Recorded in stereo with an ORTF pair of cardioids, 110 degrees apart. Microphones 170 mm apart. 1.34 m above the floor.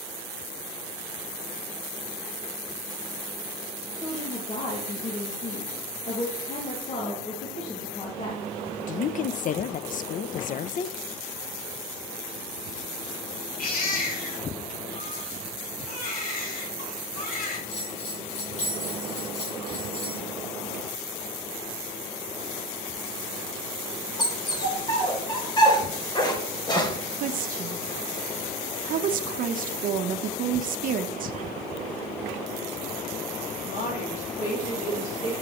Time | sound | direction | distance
4.0 | a woman speaking | 35° left | 2.5 m
8.9 | a woman speaking | 50° left | 0.7 m
13.6 | a baby crying | 55° left | 3.5 m
17.7 | a bell | 40° left | 5.5 m
24.2 | a dog barking | 25° left | 2.5 m
27.2 | a woman speaking | 55° right | 1.2 m
33.6 | a woman speaking | 55° left | 4 m